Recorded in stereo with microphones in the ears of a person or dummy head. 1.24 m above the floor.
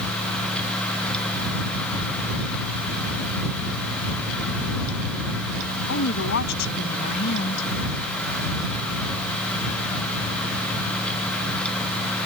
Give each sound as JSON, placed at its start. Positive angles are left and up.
{"t": 5.9, "sound": "a woman speaking", "side_deg": 65}